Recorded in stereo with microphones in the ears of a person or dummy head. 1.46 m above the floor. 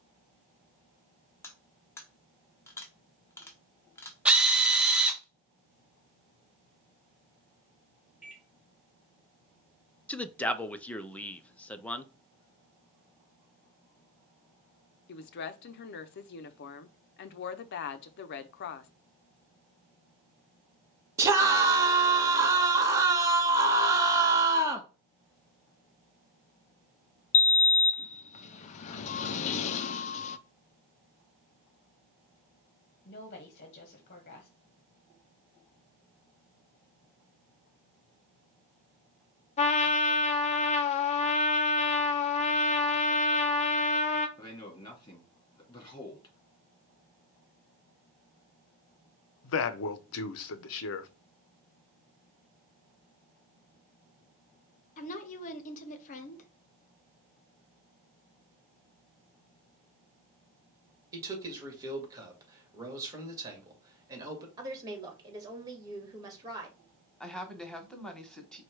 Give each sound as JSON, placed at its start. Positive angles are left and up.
{"t": 1.4, "sound": "cutlery clinking", "side_deg": 15, "distance_m": 1.1}
{"t": 4.2, "sound": "a drill", "side_deg": -5, "distance_m": 0.5}
{"t": 8.2, "sound": "a microwave", "side_deg": 0, "distance_m": 2.0}
{"t": 10.1, "sound": "a man speaking", "side_deg": 5, "distance_m": 0.5}
{"t": 15.1, "sound": "a woman speaking", "side_deg": 55, "distance_m": 0.7}
{"t": 21.2, "sound": "a scream", "side_deg": -15, "distance_m": 1.2}
{"t": 27.3, "sound": "a sliding door", "side_deg": 40, "distance_m": 0.6}
{"t": 33.0, "sound": "a woman speaking", "side_deg": 45, "distance_m": 1.2}
{"t": 39.6, "sound": "a trumpet", "side_deg": 30, "distance_m": 0.5}
{"t": 44.4, "sound": "a man speaking", "side_deg": 25, "distance_m": 2.5}
{"t": 49.4, "sound": "a man speaking", "side_deg": 70, "distance_m": 0.7}
{"t": 55.0, "sound": "a woman speaking", "side_deg": 45, "distance_m": 1.0}
{"t": 61.1, "sound": "a man speaking", "side_deg": -20, "distance_m": 1.9}
{"t": 64.6, "sound": "a woman speaking", "side_deg": -20, "distance_m": 1.8}
{"t": 67.2, "sound": "a woman speaking", "side_deg": 5, "distance_m": 1.2}